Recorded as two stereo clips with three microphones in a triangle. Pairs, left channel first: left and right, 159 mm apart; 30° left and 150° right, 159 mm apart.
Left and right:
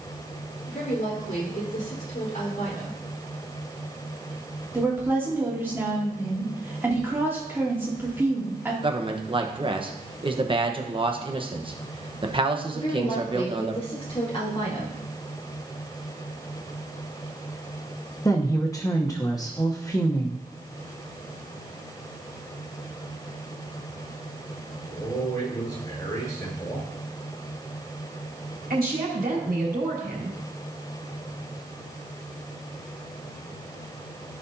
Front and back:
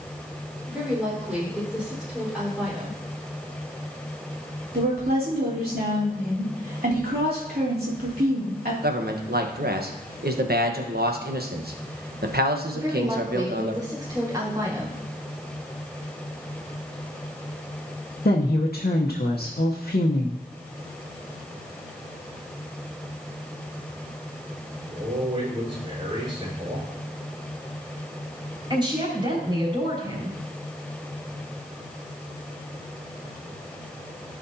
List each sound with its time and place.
0.7 s a woman speaking: 125° left, 4 m
4.7 s a woman speaking: 165° right, 2.5 m
8.8 s a man speaking: 150° right, 1.1 m
12.7 s a woman speaking: 145° left, 3.5 m
18.2 s a woman speaking: 20° left, 0.9 m
24.8 s a man speaking: 150° left, 5 m
28.7 s a woman speaking: 90° right, 4 m